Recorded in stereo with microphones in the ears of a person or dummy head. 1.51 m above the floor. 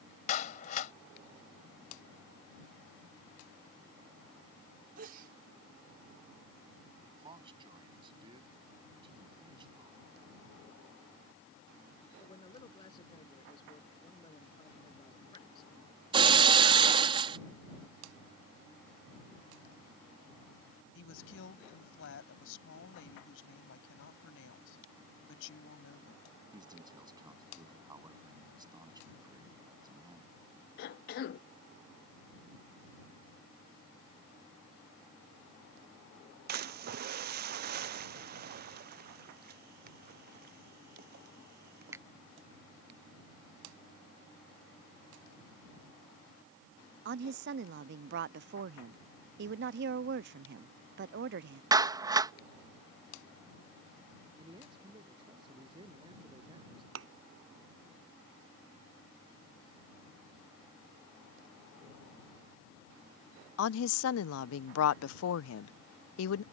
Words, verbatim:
He was killed in the flat of a small lady whose name I cannot pronounce, but you will know her. These details contradicted, however, in an astonishing degree to none. On his son-in-law being brought before him, he would not hear a word from him, but ordered him. And he asked some of the atrocities in after they passed. On his son-in-law being brought before him, he would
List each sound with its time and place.
0.3 s a clap: 45° left (ahead or behind)
5.0 s a sneeze: 50° right (ahead or behind)
6.8 s a man speaking: 25° right (ahead or behind)
12.2 s a man speaking: 25° left (ahead or behind)
16.1 s breaking glass: 25° right (ahead or behind)
20.9 s a woman speaking: 75° left (ahead or behind)
26.5 s a man speaking: 20° right (ahead or behind)
30.8 s a cough: 50° left (ahead or behind)
36.5 s a splash: 50° right (ahead or behind)
41.9 s a finger snap: 15° right (ahead or behind)
47.0 s a woman speaking: 55° right (ahead or behind)
51.7 s a clap: 20° right (ahead or behind)
54.4 s a man speaking: 25° right (ahead or behind)
57.0 s a thud: 75° right (ahead or behind)
63.6 s a woman speaking: 75° left (ahead or behind)